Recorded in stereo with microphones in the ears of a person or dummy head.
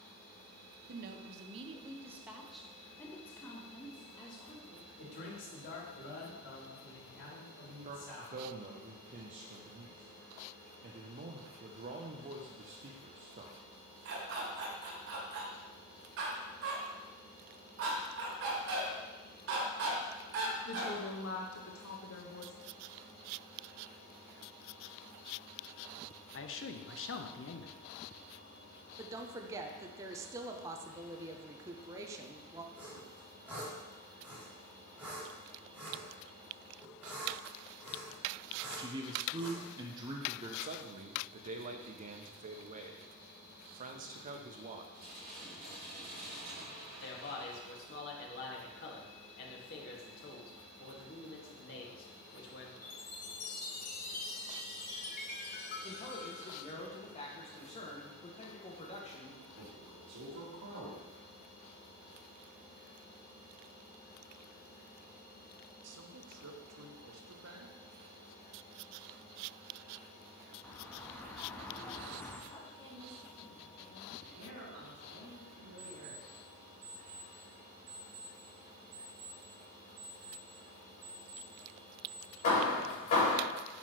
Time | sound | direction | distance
0.9 | a woman speaking | 55° right (ahead or behind) | 0.8 m
5.0 | a man speaking | 65° left (ahead or behind) | 3.5 m
7.8 | a man speaking | 35° right (ahead or behind) | 0.6 m
14.1 | a dog barking | 70° right (ahead or behind) | 1.9 m
20.6 | a woman speaking | 65° left (ahead or behind) | 1.1 m
26.3 | a man speaking | 55° left (ahead or behind) | 0.7 m
29.0 | a woman speaking | 20° right (ahead or behind) | 0.6 m
32.7 | sawing | 10° right (ahead or behind) | 3 m
38.8 | a man speaking | 20° right (ahead or behind) | 0.7 m
40.6 | a man speaking | 40° right (ahead or behind) | 0.8 m
44.9 | dishes clattering | 50° right (ahead or behind) | 4 m
47.0 | a man speaking | 55° left (ahead or behind) | 1.9 m
52.8 | a chime | 50° left (ahead or behind) | 0.9 m
55.8 | a man speaking | 40° left (ahead or behind) | 1.7 m
59.6 | a man speaking | 80° right | 2.5 m
65.8 | a man speaking | 85° right | 1.2 m
70.6 | a bird | 15° left (ahead or behind) | 0.9 m
72.5 | a woman speaking | 20° left (ahead or behind) | 4 m
74.2 | a man speaking | 70° right (ahead or behind) | 3.5 m
75.8 | an alarm clock | 35° right (ahead or behind) | 3 m
82.4 | hammering | 50° left (ahead or behind) | 3 m